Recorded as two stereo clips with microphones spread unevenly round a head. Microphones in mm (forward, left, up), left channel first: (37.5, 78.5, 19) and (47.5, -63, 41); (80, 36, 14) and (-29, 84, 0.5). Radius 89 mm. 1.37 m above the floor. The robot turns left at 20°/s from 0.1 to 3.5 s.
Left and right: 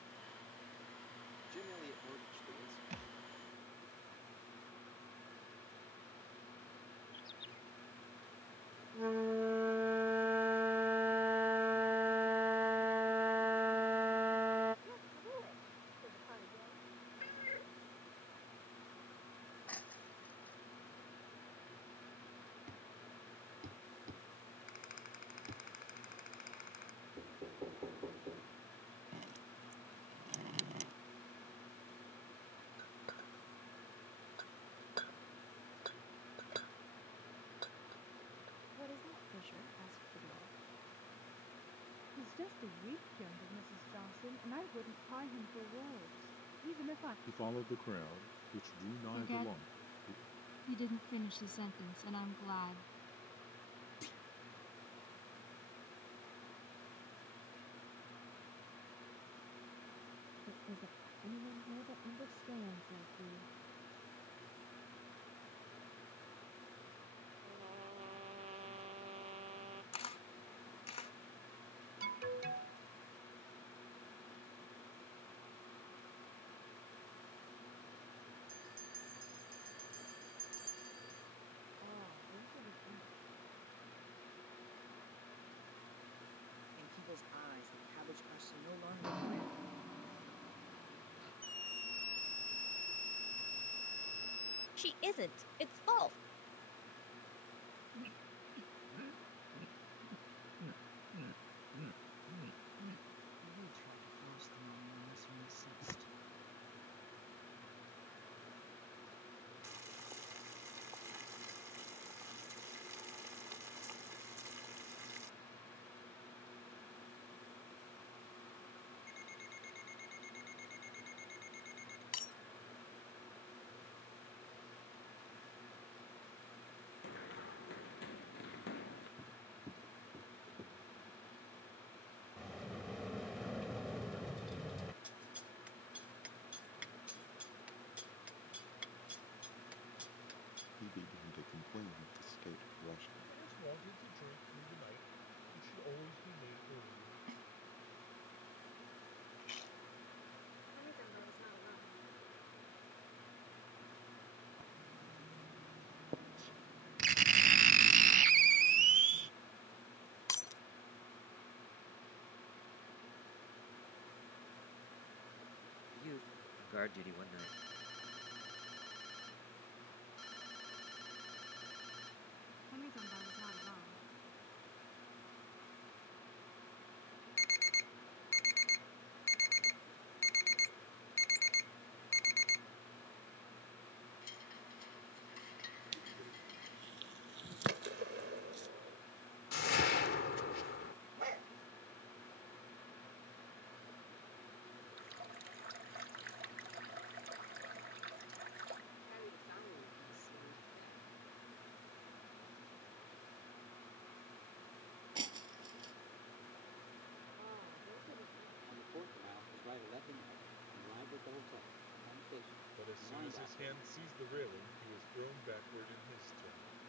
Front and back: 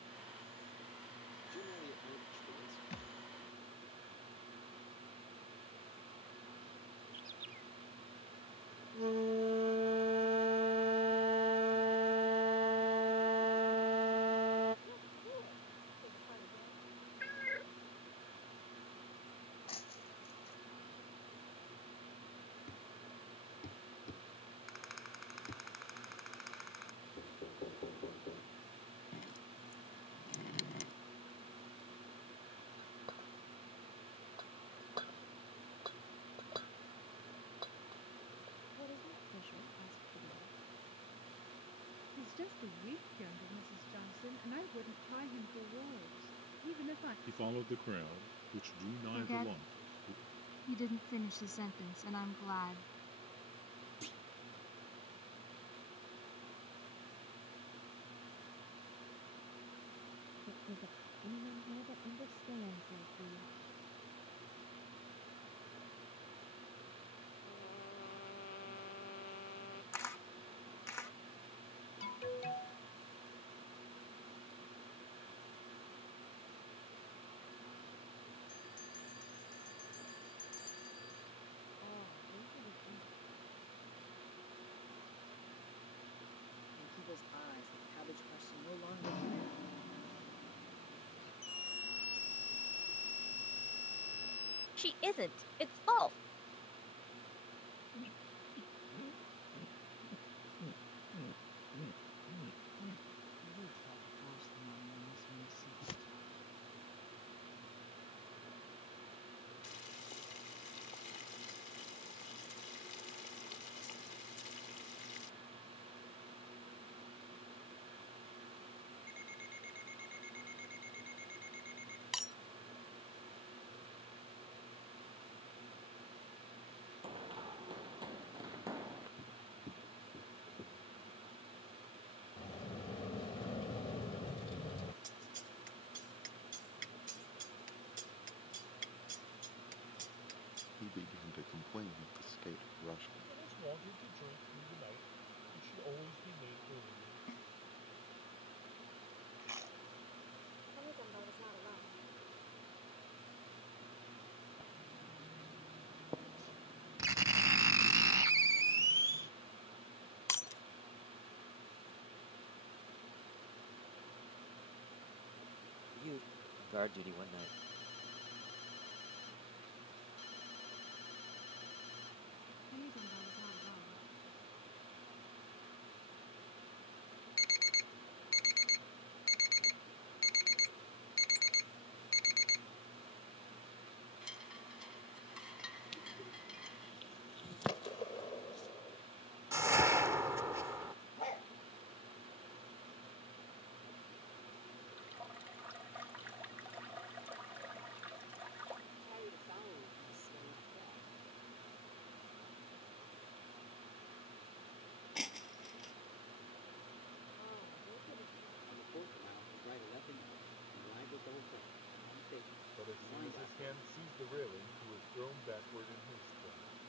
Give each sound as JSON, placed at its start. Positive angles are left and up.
{"t": 1.5, "sound": "a man speaking", "azimuth_deg": 10}
{"t": 2.9, "sound": "a thud", "azimuth_deg": -65}
{"t": 7.1, "sound": "a bird", "azimuth_deg": 160}
{"t": 8.9, "sound": "a flute", "azimuth_deg": -170}
{"t": 14.8, "sound": "a woman speaking", "azimuth_deg": -10}
{"t": 17.2, "sound": "a cat meowing", "azimuth_deg": 45}
{"t": 19.7, "sound": "breaking glass", "azimuth_deg": 15}
{"t": 22.7, "sound": "a thud", "azimuth_deg": -60}
{"t": 24.7, "sound": "a rattle", "azimuth_deg": 65}
{"t": 27.2, "sound": "knocking", "azimuth_deg": -30}
{"t": 29.1, "sound": "dripping", "azimuth_deg": -50}
{"t": 32.8, "sound": "a clink", "azimuth_deg": -135}
{"t": 38.8, "sound": "a woman speaking", "azimuth_deg": 0}
{"t": 42.2, "sound": "a woman speaking", "azimuth_deg": -160}
{"t": 47.3, "sound": "a man speaking", "azimuth_deg": 170}
{"t": 49.1, "sound": "a woman speaking", "azimuth_deg": 40}
{"t": 54.0, "sound": "a clunk", "azimuth_deg": 125}
{"t": 60.5, "sound": "a woman speaking", "azimuth_deg": -145}
{"t": 67.4, "sound": "a trumpet", "azimuth_deg": -40}
{"t": 69.9, "sound": "a camera shutter", "azimuth_deg": 45}
{"t": 72.0, "sound": "an alarm", "azimuth_deg": -75}
{"t": 78.5, "sound": "a bell", "azimuth_deg": -70}
{"t": 81.8, "sound": "a woman speaking", "azimuth_deg": -50}
{"t": 86.8, "sound": "a man speaking", "azimuth_deg": -70}
{"t": 88.9, "sound": "dripping", "azimuth_deg": 0}
{"t": 91.4, "sound": "a scream", "azimuth_deg": 10}
{"t": 94.8, "sound": "a woman speaking", "azimuth_deg": 60}
{"t": 97.9, "sound": "a squeak", "azimuth_deg": -80}
{"t": 103.4, "sound": "a woman speaking", "azimuth_deg": -90}
{"t": 105.8, "sound": "tearing paper", "azimuth_deg": 20}
{"t": 109.6, "sound": "boiling", "azimuth_deg": -20}
{"t": 119.1, "sound": "an alarm clock", "azimuth_deg": 85}
{"t": 122.1, "sound": "breaking glass", "azimuth_deg": 70}
{"t": 127.0, "sound": "running footsteps", "azimuth_deg": 115}
{"t": 129.2, "sound": "footsteps", "azimuth_deg": -165}
{"t": 132.4, "sound": "a sliding door", "azimuth_deg": -5}
{"t": 135.0, "sound": "scissors", "azimuth_deg": -170}
{"t": 140.8, "sound": "a man speaking", "azimuth_deg": 55}
{"t": 143.2, "sound": "a man speaking", "azimuth_deg": 130}
{"t": 147.3, "sound": "a snare drum", "azimuth_deg": -65}
{"t": 149.4, "sound": "chewing", "azimuth_deg": 100}
{"t": 150.8, "sound": "a woman speaking", "azimuth_deg": 110}
{"t": 154.6, "sound": "writing", "azimuth_deg": -130}
{"t": 160.3, "sound": "breaking glass", "azimuth_deg": 25}
{"t": 166.0, "sound": "a man speaking", "azimuth_deg": 115}
{"t": 167.4, "sound": "a ringtone", "azimuth_deg": 5}
{"t": 172.7, "sound": "a woman speaking", "azimuth_deg": 5}
{"t": 177.4, "sound": "an alarm", "azimuth_deg": 35}
{"t": 184.2, "sound": "a chime", "azimuth_deg": 75}
{"t": 185.9, "sound": "crushing", "azimuth_deg": -110}
{"t": 187.7, "sound": "a gunshot", "azimuth_deg": -90}
{"t": 189.5, "sound": "a whoosh", "azimuth_deg": 90}
{"t": 191.2, "sound": "a dog barking", "azimuth_deg": -75}
{"t": 195.0, "sound": "a running tap", "azimuth_deg": -125}
{"t": 198.9, "sound": "a woman speaking", "azimuth_deg": 125}
{"t": 205.2, "sound": "breaking glass", "azimuth_deg": -110}
{"t": 207.4, "sound": "a woman speaking", "azimuth_deg": -60}
{"t": 208.7, "sound": "a man speaking", "azimuth_deg": -40}
{"t": 212.8, "sound": "a man speaking", "azimuth_deg": -125}